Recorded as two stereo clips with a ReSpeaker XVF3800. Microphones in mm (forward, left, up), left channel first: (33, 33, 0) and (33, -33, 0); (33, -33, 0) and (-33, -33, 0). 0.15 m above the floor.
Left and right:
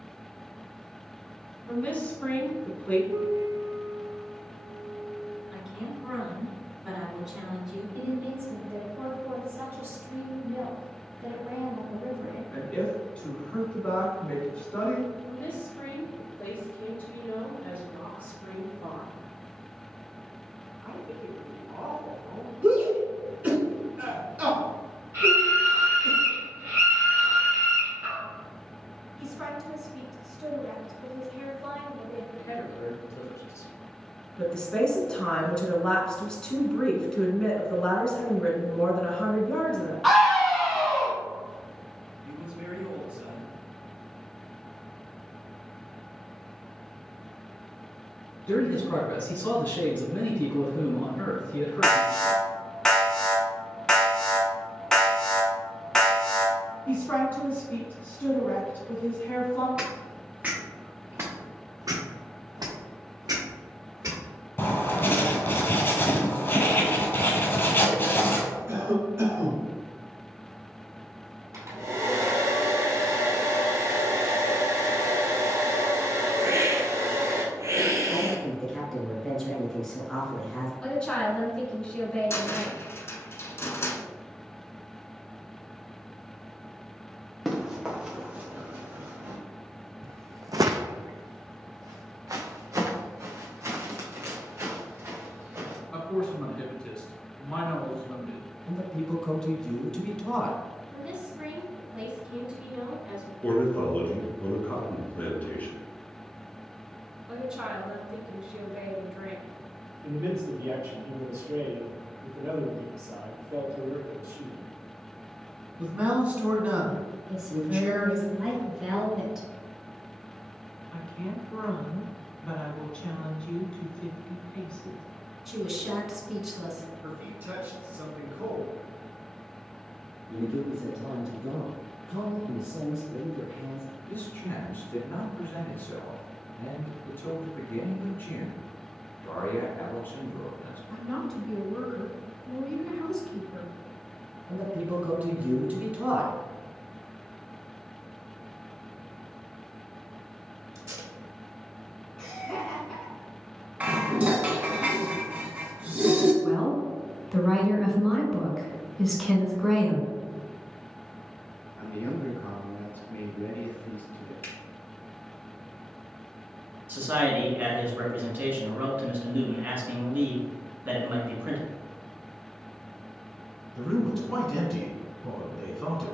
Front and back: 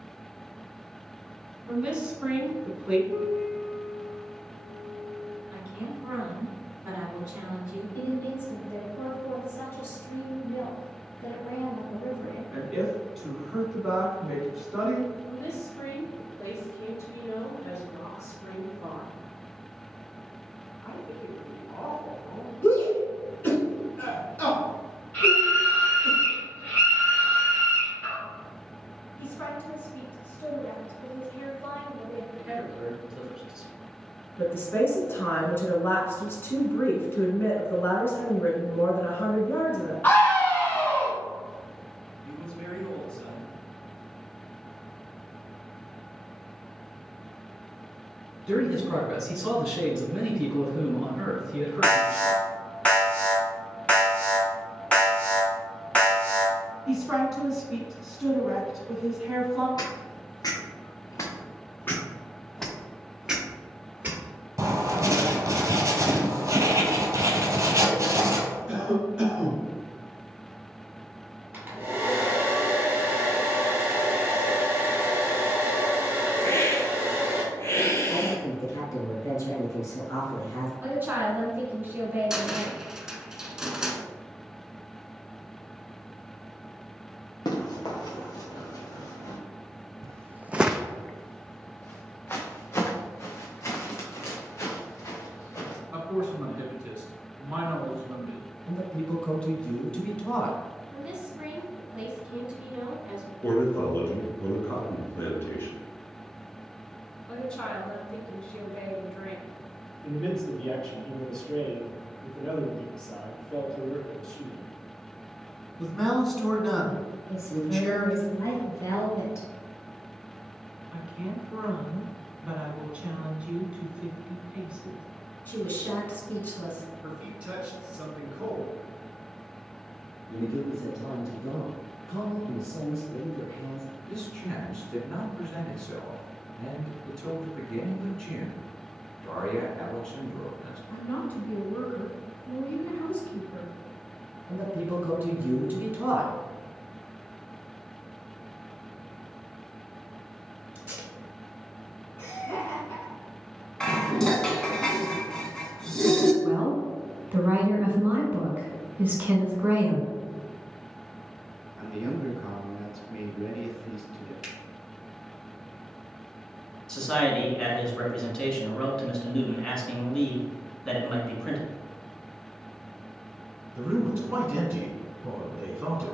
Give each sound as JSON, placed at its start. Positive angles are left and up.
{"t": 1.7, "sound": "a woman speaking", "azimuth_deg": 125, "distance_m": 1.2}
{"t": 3.1, "sound": "a piano", "azimuth_deg": -85, "distance_m": 0.8}
{"t": 5.5, "sound": "a woman speaking", "azimuth_deg": -150, "distance_m": 1.3}
{"t": 8.0, "sound": "a woman speaking", "azimuth_deg": -45, "distance_m": 2.0}
{"t": 12.5, "sound": "a woman speaking", "azimuth_deg": 110, "distance_m": 1.1}
{"t": 15.2, "sound": "a woman speaking", "azimuth_deg": 30, "distance_m": 1.9}
{"t": 20.8, "sound": "a woman speaking", "azimuth_deg": -35, "distance_m": 1.5}
{"t": 22.6, "sound": "a shout", "azimuth_deg": -40, "distance_m": 1.8}
{"t": 25.1, "sound": "a scream", "azimuth_deg": -55, "distance_m": 1.6}
{"t": 29.2, "sound": "a woman speaking", "azimuth_deg": -10, "distance_m": 1.4}
{"t": 32.4, "sound": "a man speaking", "azimuth_deg": 105, "distance_m": 1.4}
{"t": 34.4, "sound": "a woman speaking", "azimuth_deg": 20, "distance_m": 1.3}
{"t": 40.0, "sound": "a scream", "azimuth_deg": -5, "distance_m": 1.1}
{"t": 42.2, "sound": "a man speaking", "azimuth_deg": -55, "distance_m": 1.4}
{"t": 48.5, "sound": "a man speaking", "azimuth_deg": 105, "distance_m": 1.9}
{"t": 51.8, "sound": "an alarm", "azimuth_deg": 20, "distance_m": 1.8}
{"t": 56.9, "sound": "a woman speaking", "azimuth_deg": 100, "distance_m": 1.2}
{"t": 59.8, "sound": "footsteps", "azimuth_deg": -15, "distance_m": 1.6}
{"t": 64.6, "sound": "writing", "azimuth_deg": 140, "distance_m": 0.9}
{"t": 68.7, "sound": "a cough", "azimuth_deg": -110, "distance_m": 2.0}
{"t": 71.5, "sound": "a hair dryer", "azimuth_deg": -120, "distance_m": 2.0}
{"t": 76.4, "sound": "a hiss", "azimuth_deg": -50, "distance_m": 0.9}
{"t": 78.1, "sound": "a woman speaking", "azimuth_deg": 5, "distance_m": 2.0}
{"t": 80.8, "sound": "a woman speaking", "azimuth_deg": 155, "distance_m": 1.4}
{"t": 82.3, "sound": "a cupboard door", "azimuth_deg": 105, "distance_m": 0.7}
{"t": 87.5, "sound": "running footsteps", "azimuth_deg": 0, "distance_m": 1.5}
{"t": 90.0, "sound": "footsteps", "azimuth_deg": -140, "distance_m": 0.5}
{"t": 95.9, "sound": "a man speaking", "azimuth_deg": 150, "distance_m": 1.1}
{"t": 98.7, "sound": "a man speaking", "azimuth_deg": 30, "distance_m": 1.0}
{"t": 100.9, "sound": "a woman speaking", "azimuth_deg": -135, "distance_m": 1.2}
{"t": 103.4, "sound": "a man speaking", "azimuth_deg": 35, "distance_m": 1.4}
{"t": 107.3, "sound": "a woman speaking", "azimuth_deg": -45, "distance_m": 1.3}
{"t": 110.0, "sound": "a man speaking", "azimuth_deg": -80, "distance_m": 2.0}
{"t": 115.8, "sound": "a man speaking", "azimuth_deg": -80, "distance_m": 1.1}
{"t": 117.3, "sound": "a woman speaking", "azimuth_deg": -10, "distance_m": 1.8}
{"t": 120.9, "sound": "a woman speaking", "azimuth_deg": 140, "distance_m": 1.0}
{"t": 125.5, "sound": "a woman speaking", "azimuth_deg": -10, "distance_m": 1.3}
{"t": 127.0, "sound": "a man speaking", "azimuth_deg": -120, "distance_m": 1.7}
{"t": 130.3, "sound": "a man speaking", "azimuth_deg": -10, "distance_m": 1.9}
{"t": 134.1, "sound": "a man speaking", "azimuth_deg": 75, "distance_m": 1.8}
{"t": 140.9, "sound": "a woman speaking", "azimuth_deg": 5, "distance_m": 1.4}
{"t": 144.5, "sound": "a man speaking", "azimuth_deg": -135, "distance_m": 1.6}
{"t": 150.8, "sound": "tape being pulled", "azimuth_deg": -120, "distance_m": 1.4}
{"t": 152.2, "sound": "laughter", "azimuth_deg": 15, "distance_m": 1.3}
{"t": 153.8, "sound": "dishes clattering", "azimuth_deg": -65, "distance_m": 0.8}
{"t": 156.4, "sound": "a woman speaking", "azimuth_deg": 175, "distance_m": 1.2}
{"t": 161.8, "sound": "a man speaking", "azimuth_deg": 90, "distance_m": 1.4}
{"t": 164.4, "sound": "a finger snap", "azimuth_deg": 100, "distance_m": 1.7}
{"t": 166.9, "sound": "a man speaking", "azimuth_deg": -70, "distance_m": 1.3}
{"t": 173.8, "sound": "a man speaking", "azimuth_deg": 175, "distance_m": 1.8}